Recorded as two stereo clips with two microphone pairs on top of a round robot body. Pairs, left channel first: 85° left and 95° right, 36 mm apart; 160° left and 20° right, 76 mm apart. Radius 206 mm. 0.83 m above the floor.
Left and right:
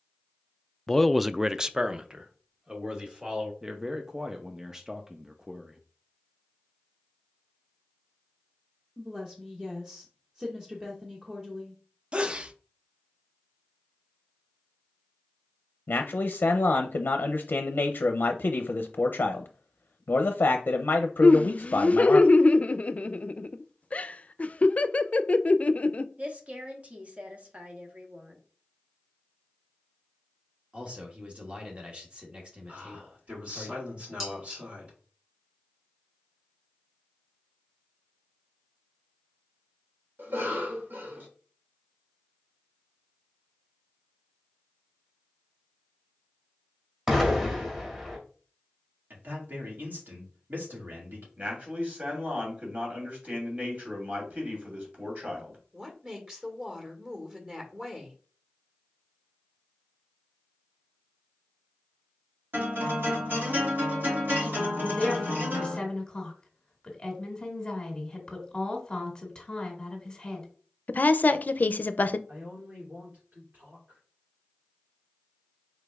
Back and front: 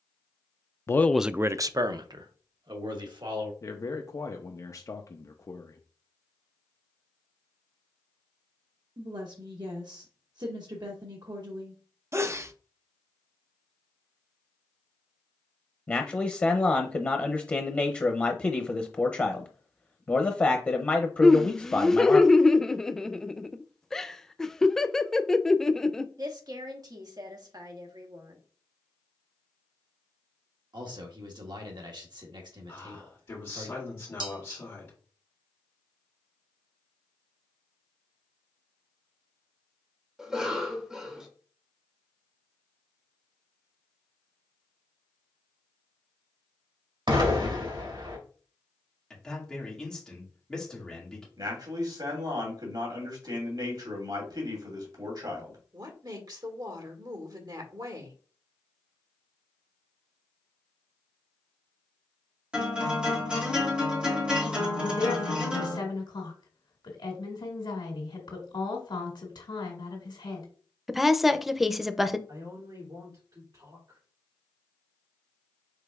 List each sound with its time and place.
0.9 s a man speaking: 135° left, 0.5 m; by 3.5 s 30° right, 1.6 m
3.6 s a man speaking: 175° right, 0.8 m
9.0 s a woman speaking: 15° right, 0.9 m
12.1 s a sneeze: 40° right, 0.7 m
15.9 s a man speaking: 90° left, 0.6 m
21.2 s laughter: 75° left, 0.6 m
26.2 s a woman speaking: 45° right, 1.2 m
30.7 s a man speaking: 35° right, 1.4 m
32.7 s a man speaking: 140° right, 2.5 m
34.2 s dishes clattering: 10° right, 1.1 m
40.2 s a cough: 105° right, 2.0 m
47.1 s an explosion: 20° right, 2.0 m
49.1 s a man speaking: 120° right, 2 m
51.4 s a man speaking: 45° right, 2.5 m
55.7 s a woman speaking: 30° right, 1.7 m
62.5 s a guitar: 100° right, 2.5 m
64.8 s a woman speaking: 150° left, 1.8 m
70.9 s a woman speaking: 65° left, 0.5 m
72.3 s a man speaking: 55° right, 3 m